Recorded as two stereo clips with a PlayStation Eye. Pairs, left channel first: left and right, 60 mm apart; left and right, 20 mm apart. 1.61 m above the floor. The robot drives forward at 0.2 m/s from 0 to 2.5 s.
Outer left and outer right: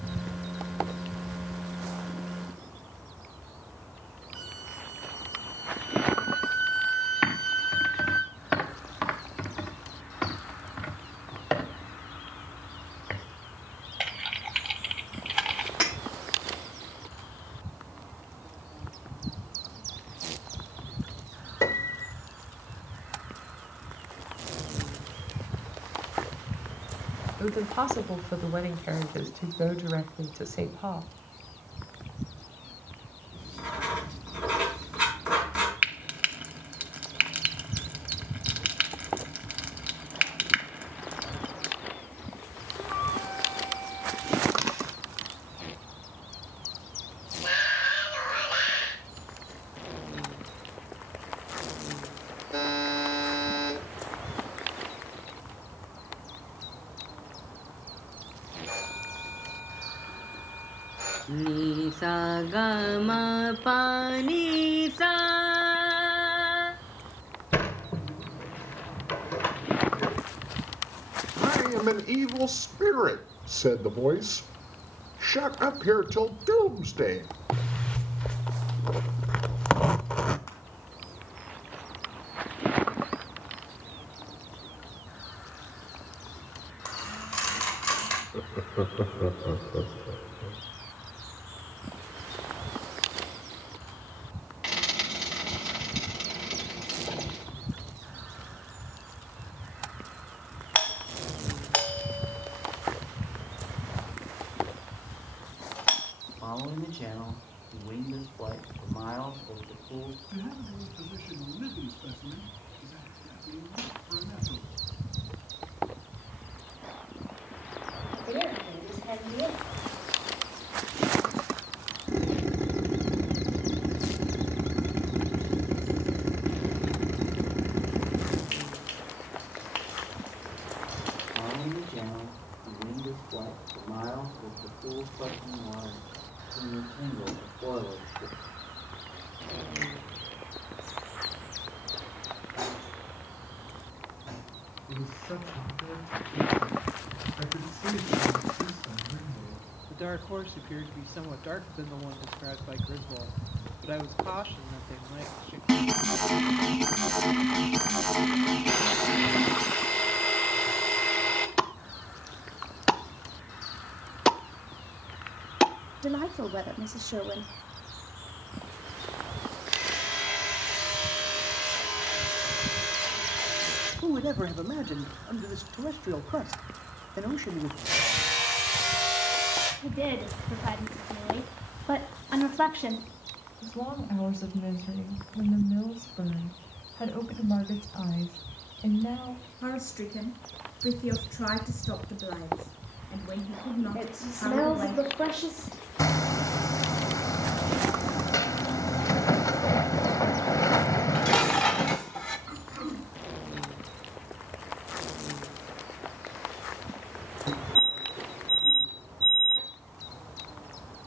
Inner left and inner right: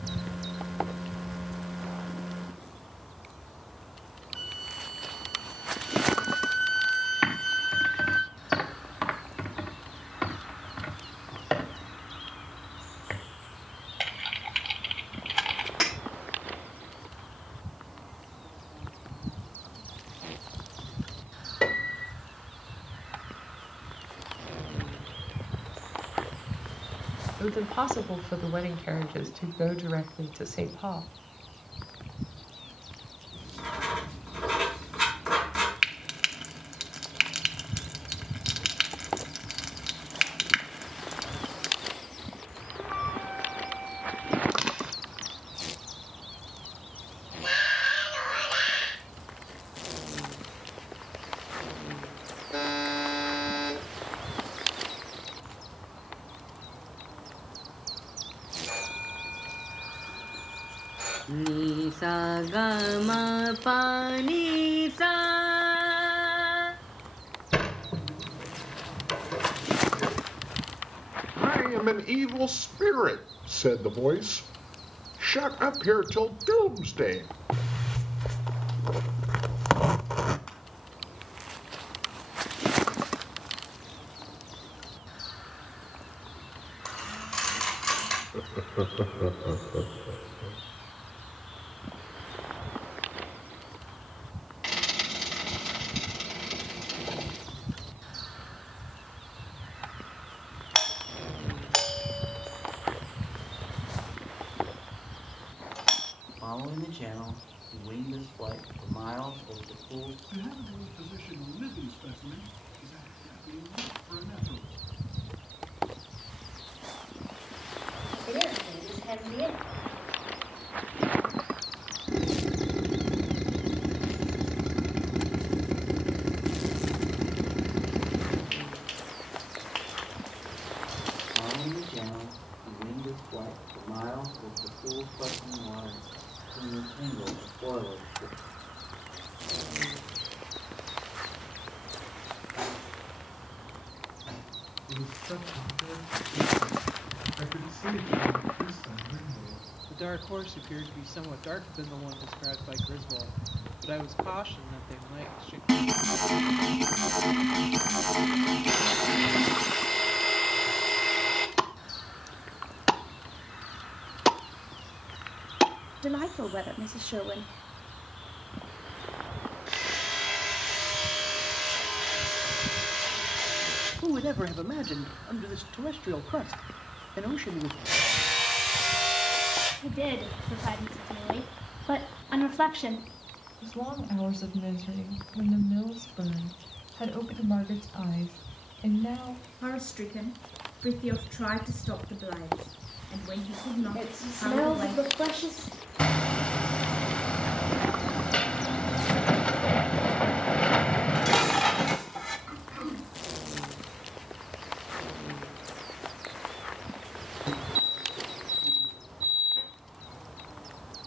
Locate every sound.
4.3 s a flute: centre (ahead or behind), 4 m
7.2 s typing on a keyboard: 5° left (ahead or behind), 1.7 m
14.0 s typing on a keyboard: 10° right (ahead or behind), 0.7 m
15.8 s breaking glass: 20° right (ahead or behind), 6.5 m
21.6 s a piano: 50° left (ahead or behind), 0.5 m
27.4 s a woman speaking: 50° right (ahead or behind), 1.2 m
33.3 s writing: 15° right (ahead or behind), 4.5 m
35.8 s frying: 30° right (ahead or behind), 0.7 m
42.8 s a flute: 45° right (ahead or behind), 5.5 m
44.5 s crushing: 60° right (ahead or behind), 1.0 m
47.4 s a shout: 25° left (ahead or behind), 3.5 m
52.5 s a buzzer: 65° right (ahead or behind), 6 m
58.7 s a phone ringing: 45° right (ahead or behind), 6 m
61.3 s singing: 5° right (ahead or behind), 0.7 m
67.5 s a sliding door: 35° left (ahead or behind), 1.2 m
71.4 s a man speaking: 65° right (ahead or behind), 1.0 m
77.5 s a zipper: 15° left (ahead or behind), 0.5 m
80.5 s crushing: 45° left (ahead or behind), 3 m
86.8 s a dropped coin: 20° left (ahead or behind), 4 m
88.3 s laughter: 30° left (ahead or behind), 0.6 m
94.6 s frying: 10° right (ahead or behind), 7.5 m
100.8 s a doorbell: 20° left (ahead or behind), 0.7 m
106.4 s a man speaking: 20° left (ahead or behind), 3.5 m
110.3 s a man speaking: 55° right (ahead or behind), 3.5 m
113.8 s a snare drum: 35° right (ahead or behind), 2.5 m
118.1 s a woman speaking: 65° right (ahead or behind), 7 m
122.1 s a drill: 45° right (ahead or behind), 1.4 m
128.5 s frying: 25° right (ahead or behind), 3 m
131.3 s a man speaking: 60° right (ahead or behind), 5.5 m
137.3 s a thud: 15° right (ahead or behind), 1.0 m
139.8 s a finger snap: 65° right (ahead or behind), 2.5 m
142.6 s cutlery clinking: 65° right (ahead or behind), 4.5 m
144.9 s a man speaking: 45° left (ahead or behind), 4.5 m
149.9 s a woman speaking: 30° right (ahead or behind), 1.1 m
155.7 s an alarm: 5° left (ahead or behind), 0.9 m
158.7 s a blender: 15° left (ahead or behind), 1.4 m
161.6 s a pop: 15° left (ahead or behind), 0.5 m
166.0 s a woman speaking: 80° right, 0.8 m
169.7 s hammering: 15° right (ahead or behind), 3 m
174.0 s a man speaking: 70° right (ahead or behind), 1.0 m
177.8 s hammering: 10° right (ahead or behind), 5.5 m
179.8 s a woman speaking: 25° right (ahead or behind), 1.9 m
183.6 s a woman speaking: 40° left (ahead or behind), 1.7 m
189.6 s a woman speaking: 50° left (ahead or behind), 3 m
193.9 s a woman speaking: 5° right (ahead or behind), 1.8 m
196.0 s hammering: 65° left (ahead or behind), 0.5 m
201.0 s dishes clattering: 15° left (ahead or behind), 1.2 m
202.5 s throat clearing: 80° right, 4 m
207.5 s a fire alarm: 70° right (ahead or behind), 2 m